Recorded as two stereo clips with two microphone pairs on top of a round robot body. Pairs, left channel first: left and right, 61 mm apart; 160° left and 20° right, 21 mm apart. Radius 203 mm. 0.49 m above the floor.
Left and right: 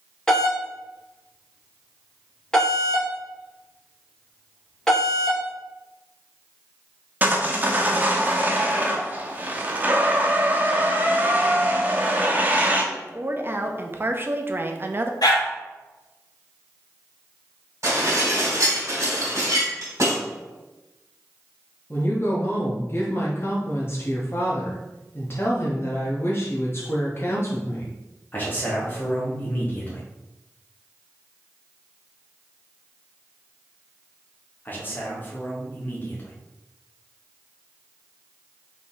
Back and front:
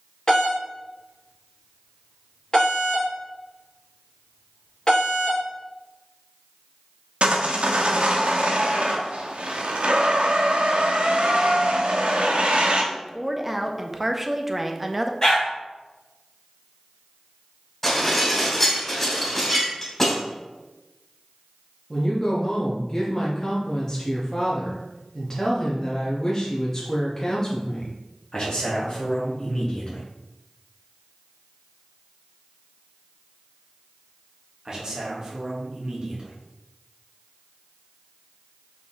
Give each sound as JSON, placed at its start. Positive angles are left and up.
{"t": 0.3, "sound": "a doorbell", "azimuth_deg": 160, "distance_m": 1.7}
{"t": 7.2, "sound": "sawing", "azimuth_deg": -30, "distance_m": 0.9}
{"t": 12.9, "sound": "a woman speaking", "azimuth_deg": -105, "distance_m": 0.8}
{"t": 15.2, "sound": "a dog barking", "azimuth_deg": 95, "distance_m": 1.4}
{"t": 17.8, "sound": "dishes clattering", "azimuth_deg": -130, "distance_m": 2.0}
{"t": 21.9, "sound": "a woman speaking", "azimuth_deg": 115, "distance_m": 1.1}
{"t": 28.3, "sound": "a man speaking", "azimuth_deg": 135, "distance_m": 1.4}
{"t": 34.6, "sound": "a man speaking", "azimuth_deg": 40, "distance_m": 1.5}